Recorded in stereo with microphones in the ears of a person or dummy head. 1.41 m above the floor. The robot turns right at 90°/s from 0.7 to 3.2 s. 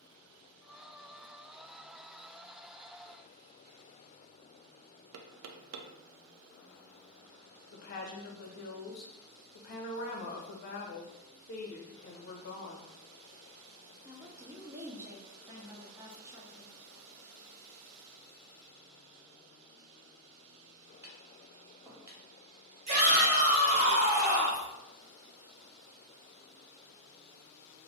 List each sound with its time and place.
5.1 s knocking: 85° right, 0.5 m
7.7 s a woman speaking: 50° left (ahead or behind), 0.8 m
14.1 s a woman speaking: 15° right (ahead or behind), 1.0 m
21.0 s tapping: 10° right (ahead or behind), 0.6 m
22.9 s a shout: 45° right (ahead or behind), 1.9 m